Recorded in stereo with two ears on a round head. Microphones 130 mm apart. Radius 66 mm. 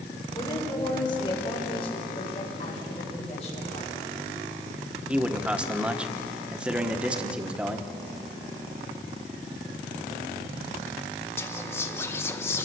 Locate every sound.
0.3 s a woman speaking: 30° left (ahead or behind), 5 m; by 4.0 s 50° left (ahead or behind), 7.5 m
5.1 s a man speaking: 10° right (ahead or behind), 1.3 m
11.4 s whispering: 15° left (ahead or behind), 1.5 m